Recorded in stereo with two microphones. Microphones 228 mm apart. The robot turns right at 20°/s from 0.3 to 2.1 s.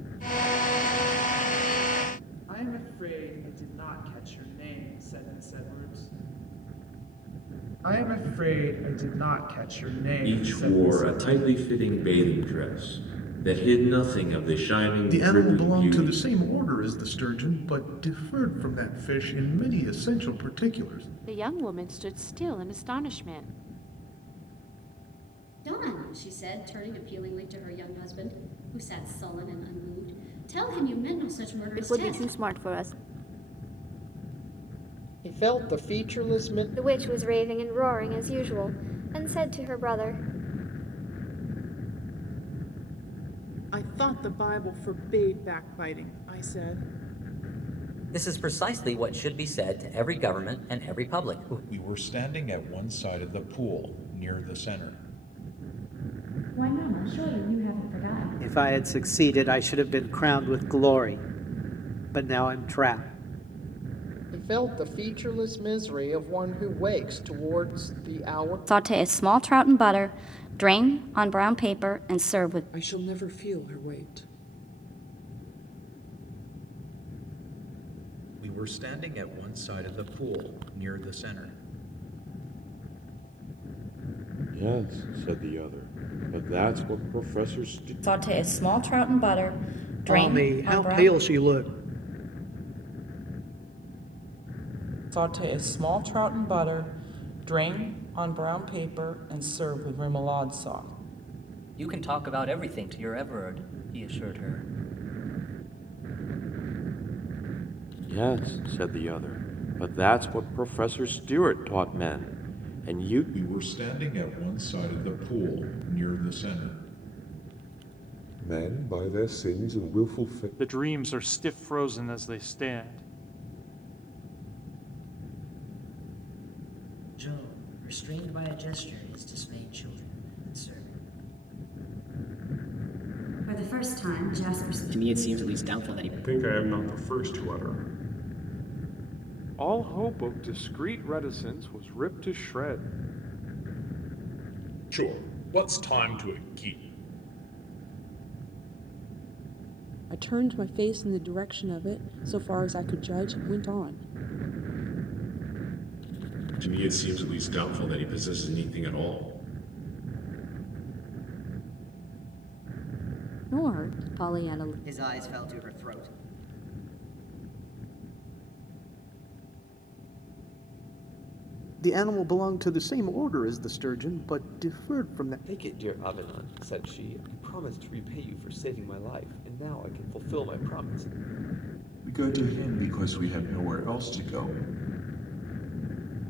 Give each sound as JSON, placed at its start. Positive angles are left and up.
{"t": 2.5, "sound": "a woman speaking", "side_deg": 25, "distance_m": 6.0}
{"t": 7.8, "sound": "a woman speaking", "side_deg": -65, "distance_m": 3.0}
{"t": 10.2, "sound": "a man speaking", "side_deg": 65, "distance_m": 6.5}
{"t": 15.1, "sound": "a man speaking", "side_deg": 70, "distance_m": 2.5}
{"t": 21.3, "sound": "a woman speaking", "side_deg": -5, "distance_m": 0.9}
{"t": 25.6, "sound": "a woman speaking", "side_deg": 45, "distance_m": 5.0}
{"t": 31.8, "sound": "a woman speaking", "side_deg": -10, "distance_m": 0.8}
{"t": 35.2, "sound": "a woman speaking", "side_deg": 25, "distance_m": 1.6}
{"t": 36.7, "sound": "a woman speaking", "side_deg": -5, "distance_m": 1.7}
{"t": 43.7, "sound": "a woman speaking", "side_deg": 50, "distance_m": 1.1}
{"t": 48.1, "sound": "a man speaking", "side_deg": 10, "distance_m": 2.0}
{"t": 51.7, "sound": "a man speaking", "side_deg": 30, "distance_m": 2.5}
{"t": 56.6, "sound": "a woman speaking", "side_deg": 50, "distance_m": 4.0}
{"t": 58.4, "sound": "a man speaking", "side_deg": 10, "distance_m": 0.9}
{"t": 64.3, "sound": "a woman speaking", "side_deg": -20, "distance_m": 2.0}
{"t": 68.7, "sound": "a woman speaking", "side_deg": -5, "distance_m": 0.7}
{"t": 72.7, "sound": "a woman speaking", "side_deg": 45, "distance_m": 1.5}
{"t": 78.4, "sound": "a man speaking", "side_deg": -55, "distance_m": 2.5}
{"t": 84.5, "sound": "a man speaking", "side_deg": -35, "distance_m": 1.0}
{"t": 88.0, "sound": "a woman speaking", "side_deg": 30, "distance_m": 2.5}
{"t": 90.1, "sound": "a man speaking", "side_deg": -40, "distance_m": 1.5}
{"t": 95.1, "sound": "a woman speaking", "side_deg": -20, "distance_m": 2.5}
{"t": 101.8, "sound": "a man speaking", "side_deg": 0, "distance_m": 3.0}
{"t": 108.1, "sound": "a man speaking", "side_deg": 5, "distance_m": 1.4}
{"t": 113.3, "sound": "a man speaking", "side_deg": 30, "distance_m": 5.5}
{"t": 118.4, "sound": "a man speaking", "side_deg": 15, "distance_m": 1.6}
{"t": 120.6, "sound": "a man speaking", "side_deg": 5, "distance_m": 0.7}
{"t": 127.2, "sound": "a man speaking", "side_deg": 70, "distance_m": 3.5}
{"t": 133.5, "sound": "a woman speaking", "side_deg": 75, "distance_m": 6.5}
{"t": 134.9, "sound": "a man speaking", "side_deg": -30, "distance_m": 5.5}
{"t": 136.2, "sound": "a man speaking", "side_deg": 15, "distance_m": 6.0}
{"t": 139.6, "sound": "a man speaking", "side_deg": 5, "distance_m": 1.3}
{"t": 144.9, "sound": "a man speaking", "side_deg": 40, "distance_m": 1.9}
{"t": 150.1, "sound": "a woman speaking", "side_deg": -20, "distance_m": 0.7}
{"t": 156.6, "sound": "a man speaking", "side_deg": 60, "distance_m": 6.0}
{"t": 163.5, "sound": "a woman speaking", "side_deg": 20, "distance_m": 0.8}
{"t": 164.8, "sound": "a man speaking", "side_deg": -45, "distance_m": 3.5}
{"t": 171.8, "sound": "a man speaking", "side_deg": 15, "distance_m": 0.9}
{"t": 175.5, "sound": "a man speaking", "side_deg": 25, "distance_m": 1.8}
{"t": 182.1, "sound": "a man speaking", "side_deg": 15, "distance_m": 4.5}